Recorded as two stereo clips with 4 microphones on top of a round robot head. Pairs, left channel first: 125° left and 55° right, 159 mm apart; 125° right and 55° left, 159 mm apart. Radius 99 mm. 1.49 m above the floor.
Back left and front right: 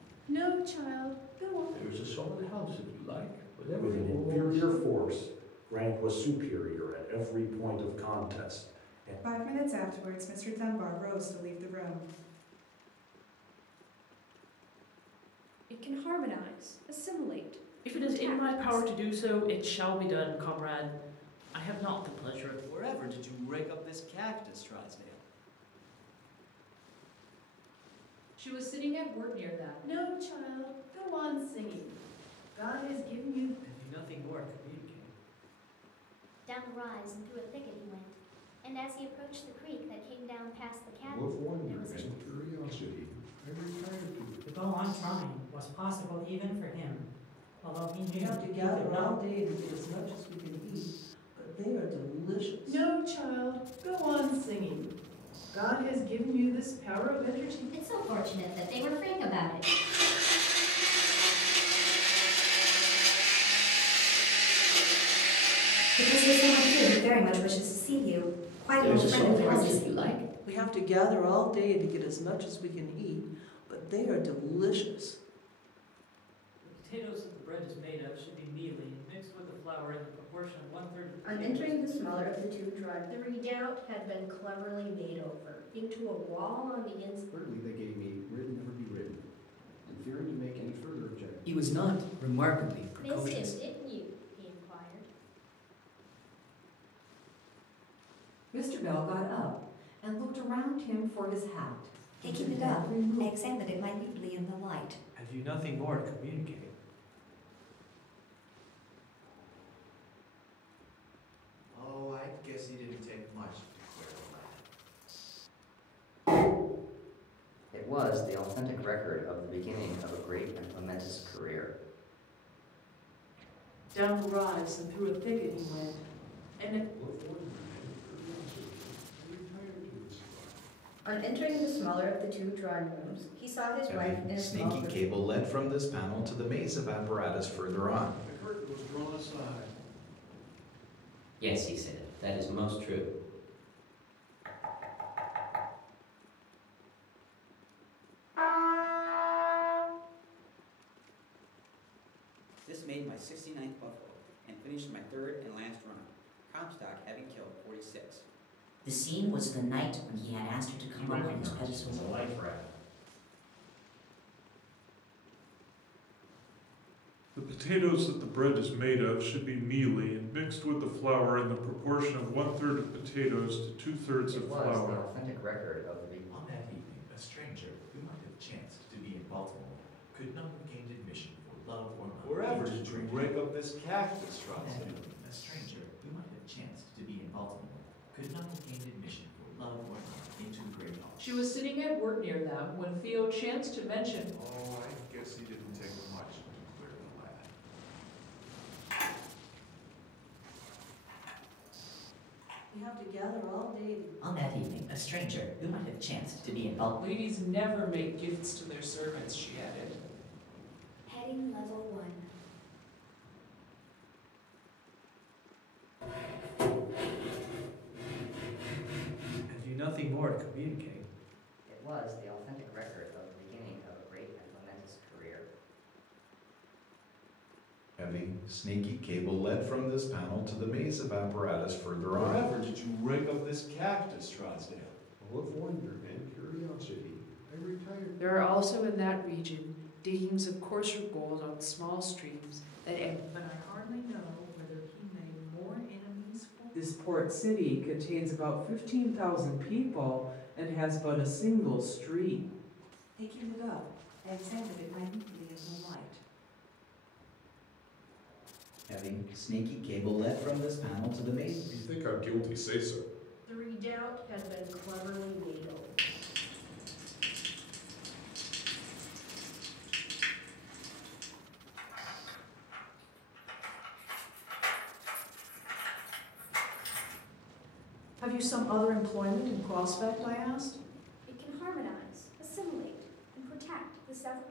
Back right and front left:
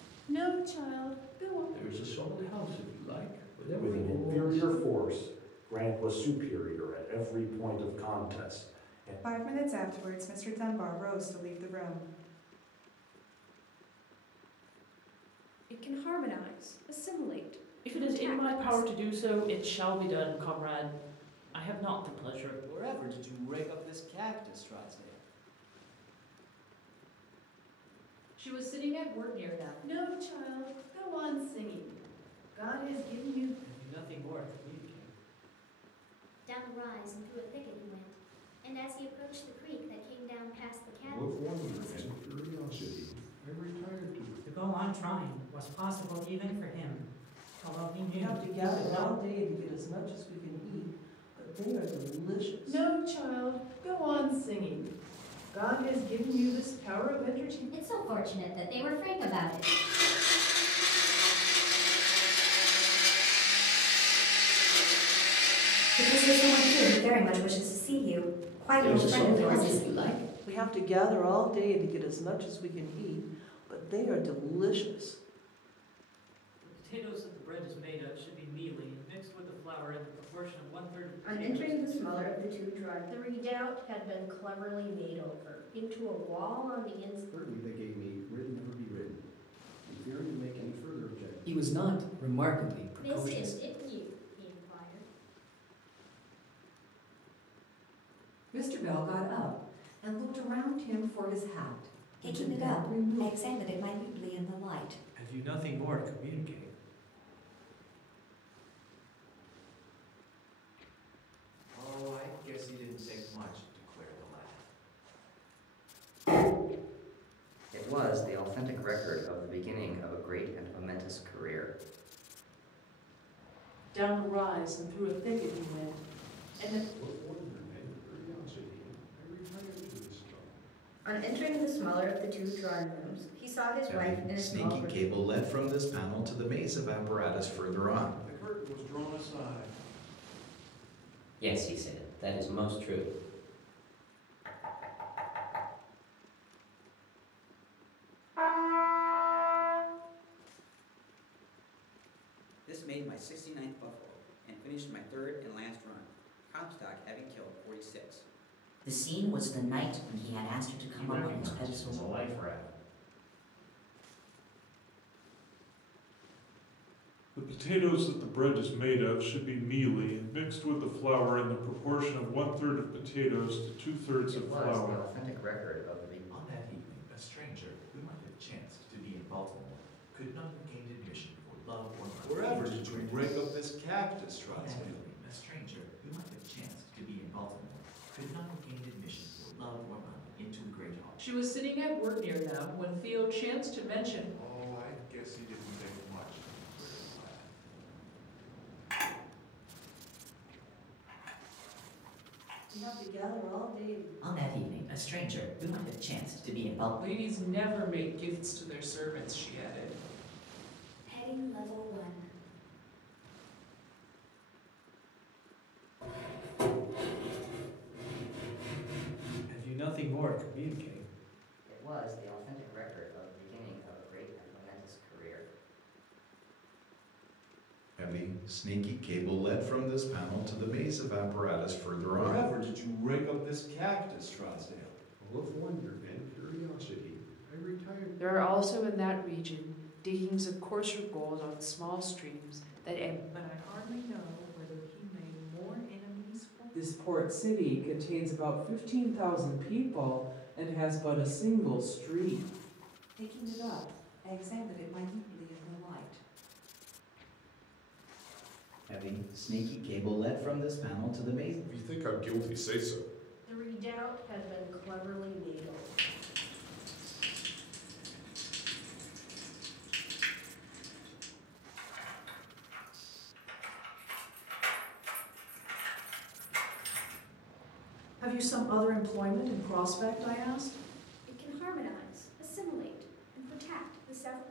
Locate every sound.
0.3 s a woman speaking: 25° right, 0.6 m; by 1.6 s 90° right, 1.0 m
1.7 s a man speaking: 155° right, 0.6 m
3.8 s a man speaking: 25° right, 0.9 m
9.2 s a woman speaking: 35° right, 0.8 m
15.7 s a woman speaking: 90° right, 0.6 m
17.9 s a woman speaking: 105° left, 0.5 m
22.7 s a man speaking: 115° left, 0.6 m
28.4 s a woman speaking: 30° right, 0.8 m
29.8 s a woman speaking: 95° left, 1.6 m
33.6 s a man speaking: 110° left, 0.8 m
36.5 s a woman speaking: 150° right, 0.7 m
41.0 s a man speaking: 135° left, 1.6 m
44.5 s a man speaking: 75° left, 1.1 m
48.1 s a woman speaking: 150° left, 1.1 m
52.7 s a woman speaking: 25° right, 1.1 m
57.7 s a woman speaking: 155° left, 1.1 m
59.6 s a blender: 105° right, 0.6 m
66.0 s a woman speaking: 130° left, 1.5 m
68.8 s a man speaking: 90° right, 0.7 m
70.5 s a woman speaking: 150° left, 0.6 m
76.6 s a man speaking: 105° left, 1.6 m
81.2 s a woman speaking: 95° left, 1.3 m
83.1 s a woman speaking: 25° right, 1.3 m
87.3 s a man speaking: 90° left, 0.6 m
91.5 s a man speaking: 120° left, 0.7 m
93.0 s a woman speaking: 150° right, 0.6 m
98.5 s a woman speaking: 75° left, 0.8 m
102.2 s a woman speaking: 175° left, 0.7 m
105.2 s a man speaking: 40° left, 0.6 m
111.7 s a man speaking: 115° left, 2.0 m
116.3 s breathing: 115° right, 1.0 m
117.7 s a man speaking: 65° left, 0.8 m
123.9 s a woman speaking: 110° left, 1.7 m
126.9 s a man speaking: 130° left, 1.3 m
131.1 s a woman speaking: 65° left, 1.1 m
133.9 s a man speaking: 35° left, 0.7 m
138.2 s a man speaking: 135° left, 1.7 m
141.4 s a man speaking: 25° right, 1.2 m
144.4 s knocking: 70° right, 0.9 m
148.4 s a trumpet: 130° left, 0.7 m
152.7 s a man speaking: 100° right, 0.6 m
158.8 s a man speaking: 130° left, 1.3 m
160.9 s a man speaking: 120° left, 1.4 m
167.4 s a man speaking: 70° right, 0.6 m
174.3 s a man speaking: 115° right, 0.7 m
176.3 s a man speaking: 105° left, 2.0 m
182.2 s a man speaking: 45° left, 0.8 m
184.5 s a man speaking: 70° left, 1.3 m
191.2 s a woman speaking: 60° left, 0.7 m
194.3 s a man speaking: 80° right, 0.9 m
198.9 s a camera shutter: 140° left, 0.6 m
202.7 s a woman speaking: 100° left, 1.6 m
204.2 s a man speaking: 85° left, 1.5 m
207.0 s a woman speaking: 65° left, 1.1 m
211.1 s a woman speaking: 70° left, 1.0 m
216.0 s cutlery clinking: 120° left, 1.7 m
219.5 s a man speaking: 75° right, 0.6 m
221.7 s a man speaking: 15° right, 1.2 m
228.0 s a man speaking: 45° left, 0.8 m
232.1 s a man speaking: 85° left, 1.3 m
235.2 s a man speaking: 55° left, 0.9 m
238.2 s a woman speaking: 150° left, 0.6 m
243.3 s a woman speaking: 145° left, 0.8 m
246.7 s a woman speaking: 115° left, 1.1 m
253.2 s a woman speaking: 70° right, 0.8 m
258.9 s a man speaking: 125° left, 0.9 m
261.6 s a man speaking: 145° left, 1.0 m
263.5 s a woman speaking: 140° left, 1.3 m
266.0 s frying: 20° right, 0.7 m
271.8 s keys jangling: 70° left, 0.5 m
278.2 s a woman speaking: 35° left, 0.8 m
281.3 s a woman speaking: 20° left, 0.7 m